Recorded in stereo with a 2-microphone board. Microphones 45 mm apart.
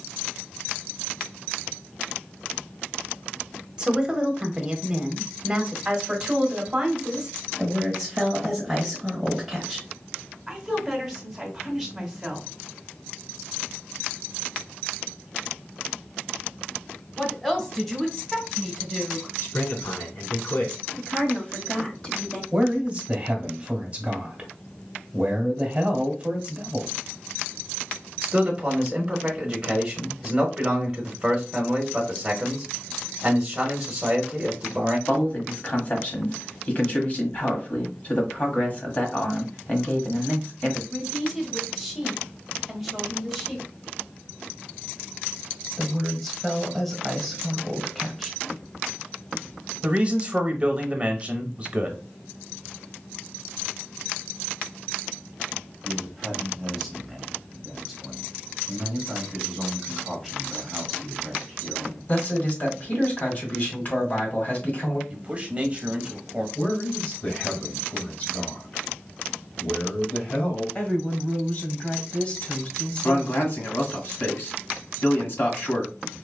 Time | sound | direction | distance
3.8 | a woman speaking | 20° right (ahead or behind) | 1.0 m
5.8 | a woman speaking | 15° right (ahead or behind) | 1.8 m
7.6 | a woman speaking | 5° right (ahead or behind) | 1.1 m
10.5 | a woman speaking | 10° right (ahead or behind) | 1.8 m
17.2 | a woman speaking | 5° left (ahead or behind) | 1.2 m
19.4 | a man speaking | 65° left (ahead or behind) | 2.5 m
21.0 | a woman speaking | 20° left (ahead or behind) | 1.2 m
22.5 | a man speaking | 25° right (ahead or behind) | 1.7 m
28.2 | a man speaking | 15° right (ahead or behind) | 1.0 m
35.1 | a man speaking | 35° left (ahead or behind) | 1.3 m
40.9 | a woman speaking | centre (ahead or behind) | 1.2 m
45.8 | a woman speaking | 5° left (ahead or behind) | 0.9 m
49.8 | a man speaking | 25° right (ahead or behind) | 1.0 m
55.8 | a man speaking | centre (ahead or behind) | 1.6 m
62.1 | a man speaking | 40° left (ahead or behind) | 1.9 m
65.1 | a man speaking | 25° right (ahead or behind) | 1.1 m
66.5 | a man speaking | 35° left (ahead or behind) | 1.6 m
70.8 | a woman speaking | 30° left (ahead or behind) | 1.2 m
73.0 | a man speaking | 50° left (ahead or behind) | 1.4 m